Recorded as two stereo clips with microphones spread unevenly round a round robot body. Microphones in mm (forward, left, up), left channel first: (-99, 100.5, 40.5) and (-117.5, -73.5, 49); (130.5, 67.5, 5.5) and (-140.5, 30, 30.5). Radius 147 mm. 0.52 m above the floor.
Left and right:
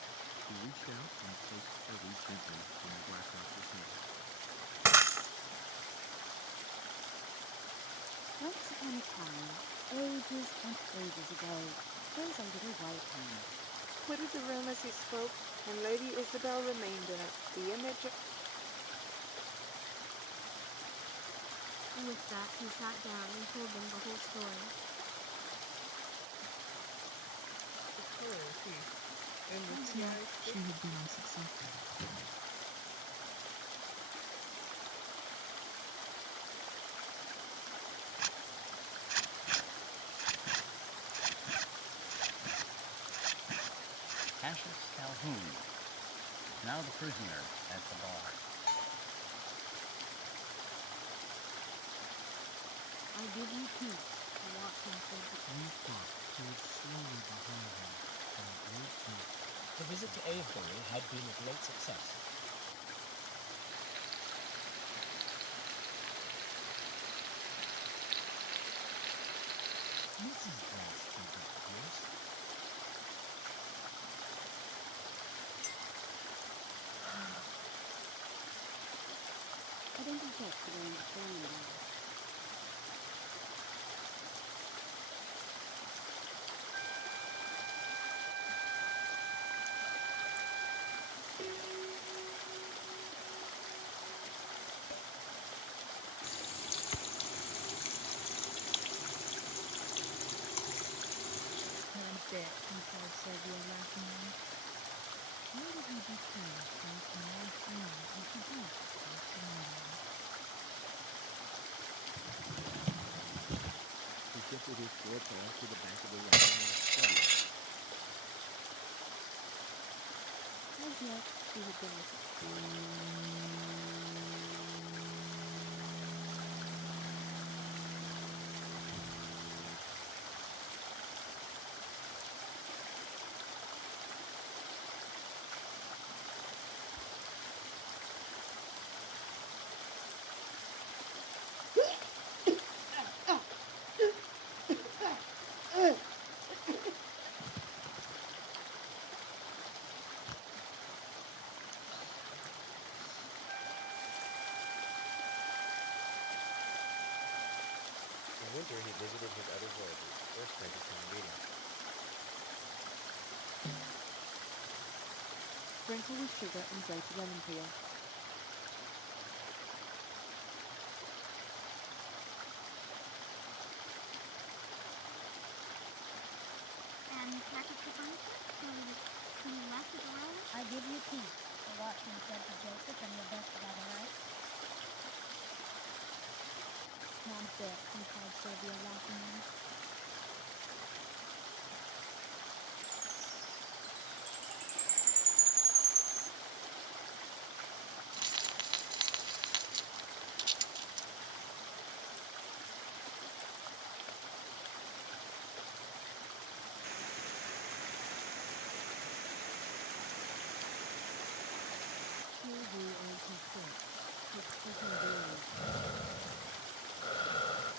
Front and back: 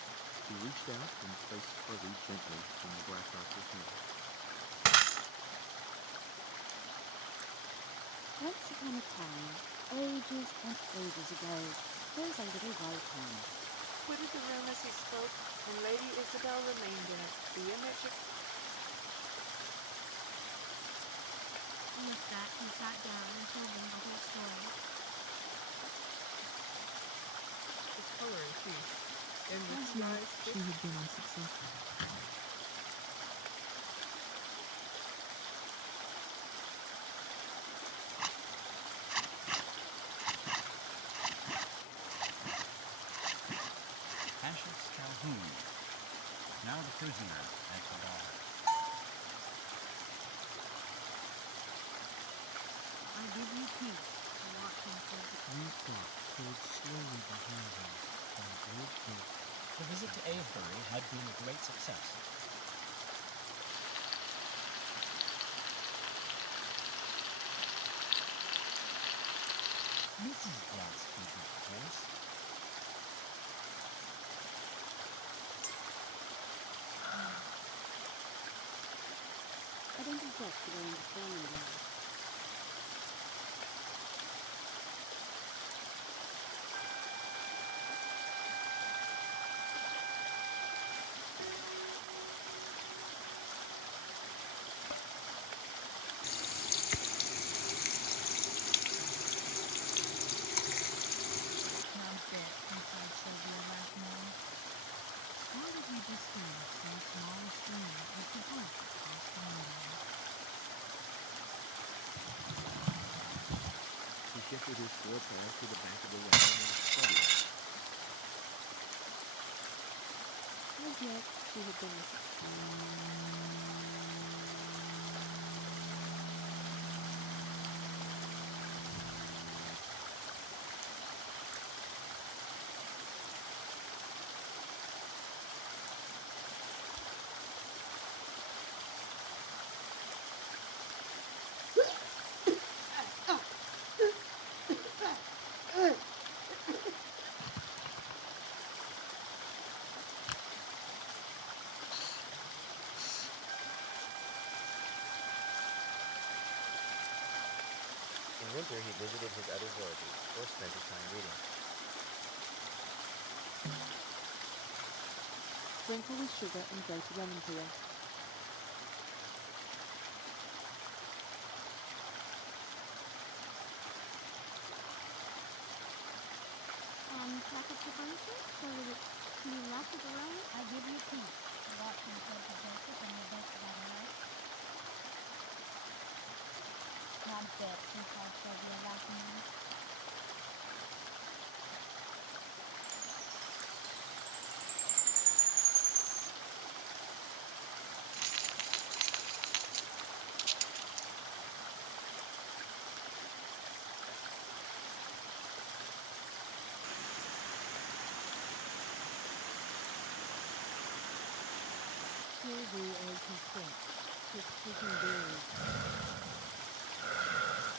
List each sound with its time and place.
0.5 s a man speaking: 85° left
4.8 s breaking glass: 170° right
8.4 s a woman speaking: 50° left
13.8 s a woman speaking: 175° right
21.9 s a woman speaking: 170° right
28.0 s a woman speaking: 45° left
29.7 s a woman speaking: 95° right
31.6 s a microwave: 15° left
38.2 s a zipper: 90° right
44.4 s a man speaking: 165° left
48.7 s a bell: 110° left
53.1 s a woman speaking: 155° left
55.5 s a man speaking: 60° left
59.8 s a man speaking: 130° left
63.6 s frying: 40° right
70.2 s a man speaking: 70° left
75.6 s a clink: 90° left
77.0 s breathing: 5° right
80.0 s a woman speaking: 65° right
86.7 s a flute: 110° right
91.4 s a piano: 145° right
94.9 s dishes clattering: 45° left
96.2 s a running tap: 40° left
101.9 s a woman speaking: 145° right
105.5 s a woman speaking: 30° left
112.2 s a cupboard door: 145° right
114.3 s a man speaking: 45° right
116.3 s breaking glass: 135° right
120.8 s a woman speaking: 35° left
122.4 s a piano: 25° right
128.8 s an explosion: 25° right
136.9 s tearing paper: 160° right
141.8 s a shout: 120° right
147.4 s writing: 5° left
153.5 s a flute: 110° right
158.4 s a man speaking: 105° left
163.7 s a snare drum: 145° left
165.8 s a woman speaking: 40° left
177.1 s a woman speaking: 70° right
180.5 s a woman speaking: 170° left
187.2 s a woman speaking: 5° right
192.8 s a chime: 130° right
198.1 s keys jangling: 160° right
206.8 s a hiss: 120° right
212.3 s a woman speaking: 85° right
214.5 s breathing: 145° left